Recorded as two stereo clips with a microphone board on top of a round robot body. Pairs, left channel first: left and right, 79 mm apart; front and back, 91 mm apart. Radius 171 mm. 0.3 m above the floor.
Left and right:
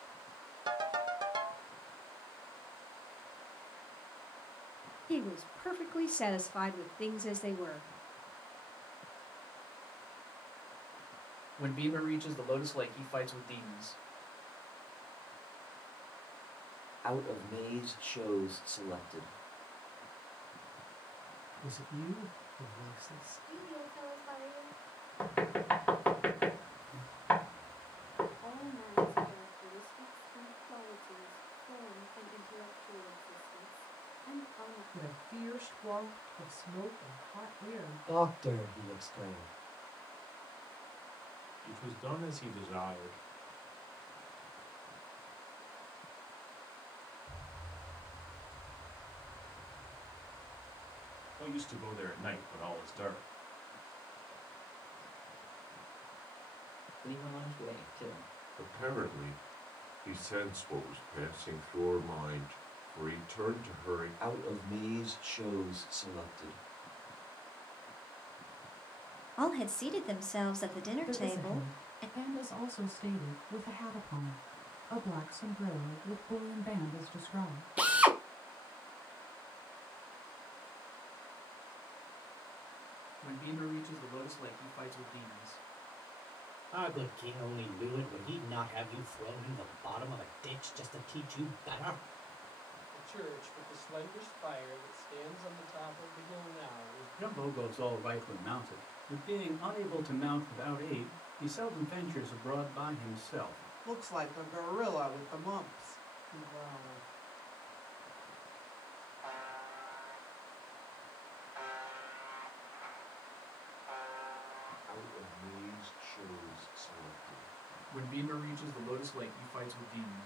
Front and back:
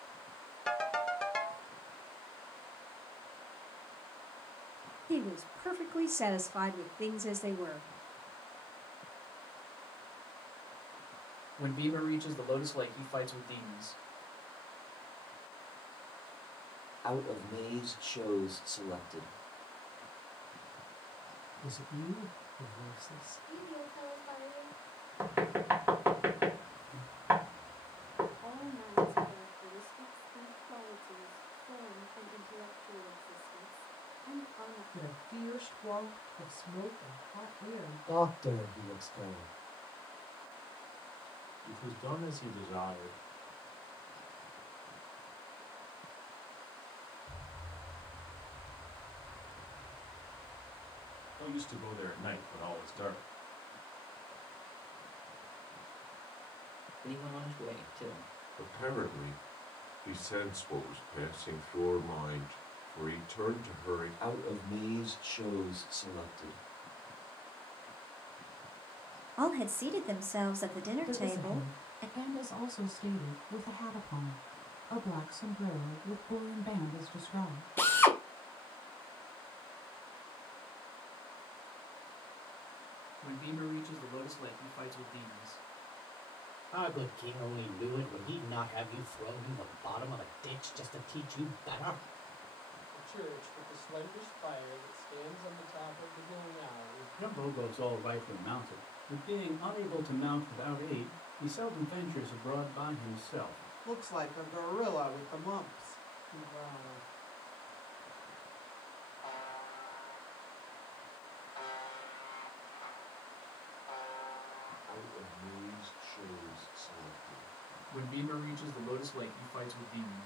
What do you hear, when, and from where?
0.7 s a ringtone: 80° right, 0.9 m
5.1 s a woman speaking: 150° left, 0.9 m
11.6 s a man speaking: 15° left, 2 m
17.0 s a man speaking: 20° left, 1.8 m
21.6 s a man speaking: 25° right, 3 m
23.5 s a woman speaking: 20° right, 2 m
25.2 s knocking: 145° left, 1.1 m
28.4 s a woman speaking: 140° left, 1.4 m
34.9 s a woman speaking: 25° right, 2.5 m
38.1 s a man speaking: 10° right, 2 m
41.6 s a man speaking: 5° right, 1.7 m
47.3 s an explosion: 160° right, 1.0 m
51.4 s a man speaking: 5° left, 2.5 m
57.0 s a man speaking: 85° left, 1.5 m
58.6 s a man speaking: 30° right, 1.9 m
64.2 s a man speaking: 15° right, 2.5 m
69.4 s a woman speaking: 160° left, 1.0 m
71.1 s a woman speaking: 25° left, 3 m
77.8 s a drill: 40° right, 1.0 m
83.2 s a man speaking: 40° left, 2 m
86.7 s a man speaking: 25° right, 2 m
92.9 s a woman speaking: straight ahead, 2.5 m
97.2 s a man speaking: straight ahead, 2 m
103.8 s a woman speaking: 5° right, 2.5 m
109.2 s a buzzer: 20° right, 3 m
114.9 s a man speaking: 20° left, 2 m
117.9 s a man speaking: 35° right, 2.5 m